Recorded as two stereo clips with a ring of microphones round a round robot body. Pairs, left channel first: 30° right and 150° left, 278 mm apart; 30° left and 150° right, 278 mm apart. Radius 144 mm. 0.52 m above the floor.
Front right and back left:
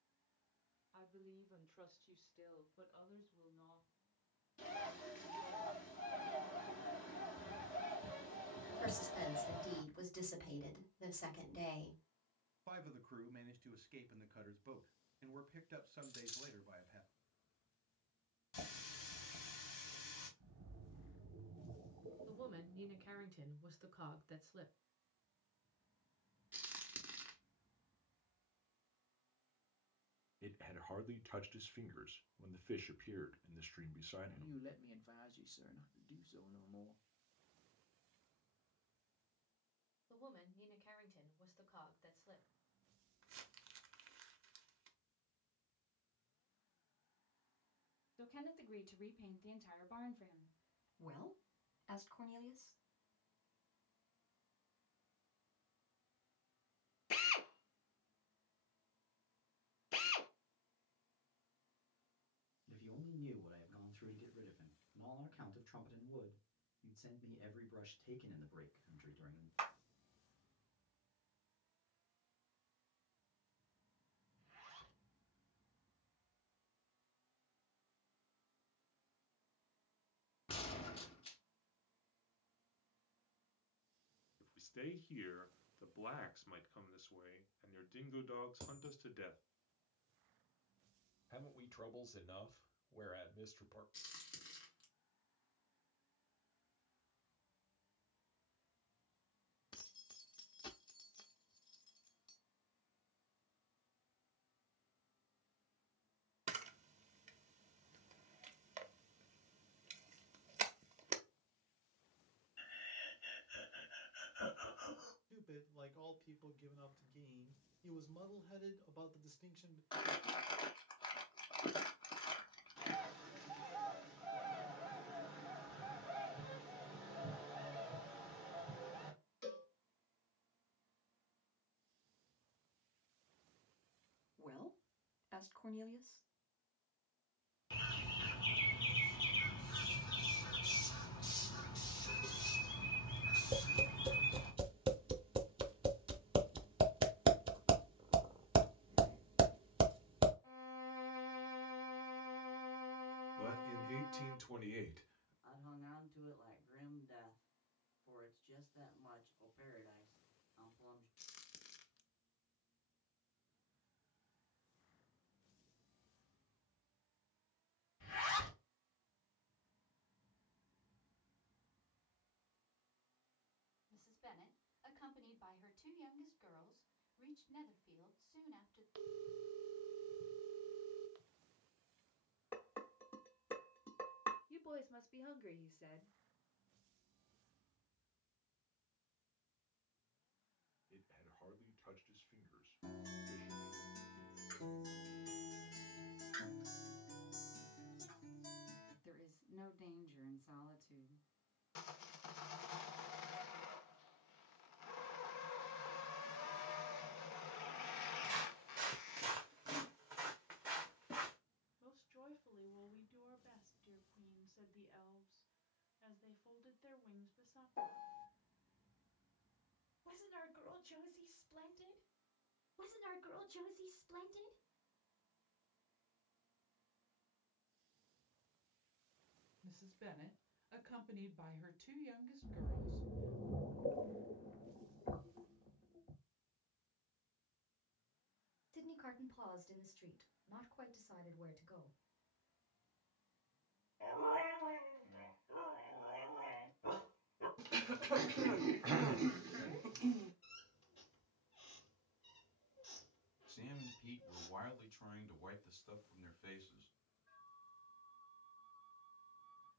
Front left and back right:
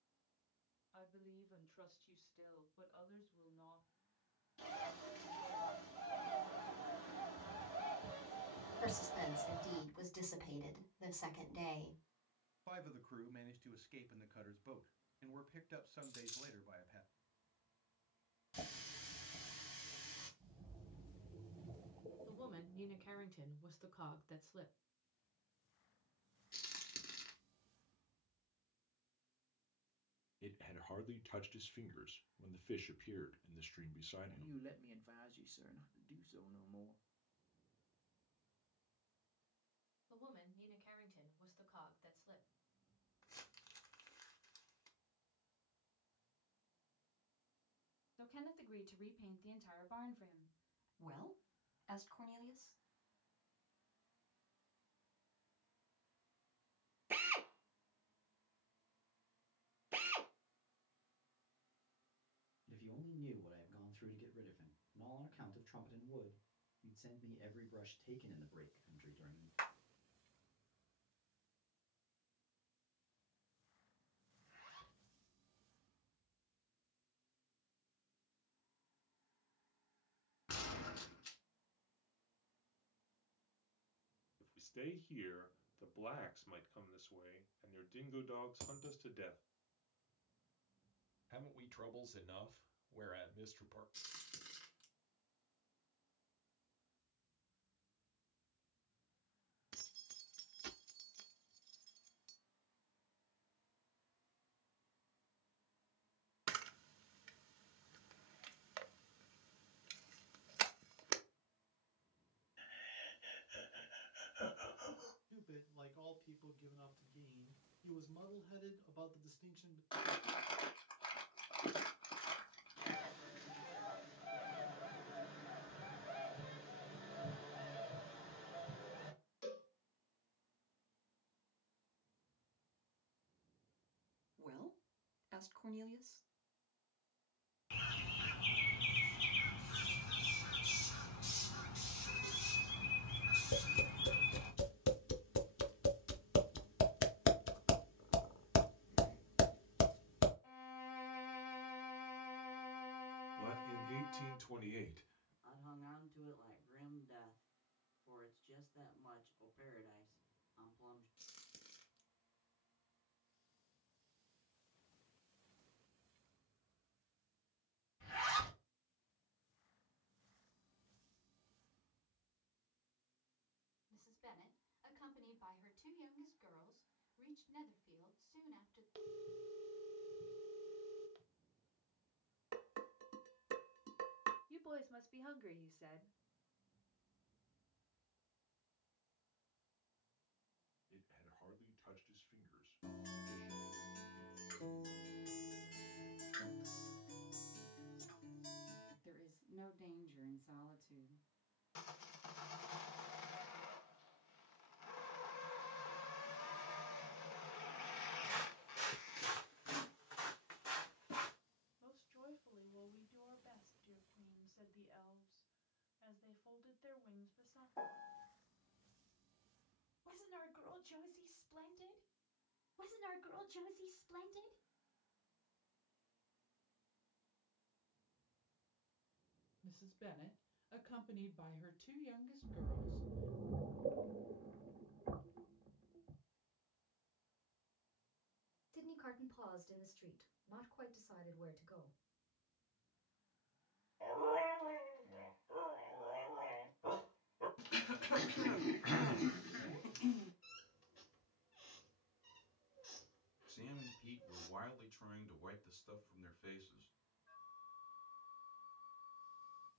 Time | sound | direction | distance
0.9 | a woman speaking | 90° left | 1.9 m
4.6 | a bird | 35° left | 2.5 m
8.8 | a woman speaking | 30° left | 3 m
12.7 | a man speaking | straight behind | 0.8 m
16.0 | a dropped coin | 35° left | 3 m
18.5 | a running tap | 40° right | 1.6 m
20.4 | a splash | 125° left | 0.7 m
22.3 | a woman speaking | 105° left | 1.4 m
26.5 | a crack | 70° left | 0.9 m
30.4 | a man speaking | 75° left | 0.8 m
34.3 | a man speaking | 80° right | 0.9 m
40.1 | a woman speaking | 50° left | 2 m
43.2 | crumpling | 110° left | 0.6 m
48.2 | a woman speaking | 20° left | 1.7 m
51.0 | a woman speaking | 25° left | 2.5 m
57.1 | a drill | 65° right | 0.5 m
62.7 | a man speaking | 10° right | 1.6 m
69.6 | a clap | 85° left | 1.5 m
74.4 | a zipper | 85° left | 1.4 m
80.5 | a gunshot | 35° left | 0.8 m
84.4 | a man speaking | 25° right | 0.9 m
88.6 | a dropped coin | 135° right | 0.6 m
91.3 | a man speaking | 105° right | 1.0 m
93.9 | a crack | straight ahead | 1.8 m
99.7 | keys jangling | 100° right | 0.6 m
106.5 | a camera shutter | 155° right | 0.5 m
112.6 | laughter | 20° right | 2.5 m
115.3 | a man speaking | 60° left | 1.7 m
119.9 | crumpling | straight ahead | 0.8 m
122.8 | a bird | 60° left | 1.6 m
129.4 | a cowbell | 25° left | 3 m
134.4 | a woman speaking | 110° right | 0.9 m
137.7 | a bird | 45° left | 1.0 m
143.5 | tapping | 75° left | 0.6 m
150.4 | a violin | 50° left | 0.8 m
153.4 | a man speaking | 60° left | 2.0 m
155.4 | a man speaking | 10° right | 2.5 m
161.2 | a crack | 40° right | 0.6 m
168.0 | a zipper | 5° left | 2 m
173.9 | a woman speaking | 30° left | 3 m
178.9 | a phone ringing | 150° left | 0.6 m
182.5 | dishes clattering | 110° right | 0.8 m
184.5 | a woman speaking | 55° right | 1.2 m
190.9 | a man speaking | 50° left | 1.9 m
192.8 | a guitar | 50° left | 2 m
199.0 | a woman speaking | 30° right | 2 m
201.8 | sawing | straight ahead | 0.5 m
208.2 | footsteps | 115° left | 0.7 m
211.8 | a woman speaking | 30° left | 2 m
217.8 | a piano | 40° right | 0.9 m
220.1 | a woman speaking | 25° left | 3 m
222.8 | a woman speaking | 40° left | 2.5 m
229.6 | a woman speaking | 100° left | 1.9 m
232.4 | a splash | 85° right | 1.0 m
238.7 | a woman speaking | 15° left | 2.5 m
244.0 | a dog barking | 30° left | 3 m
247.6 | throat clearing | 70° left | 1.0 m
250.4 | a squeak | 40° left | 3 m
253.5 | a man speaking | straight ahead | 2.5 m
257.3 | a flute | 15° left | 2.5 m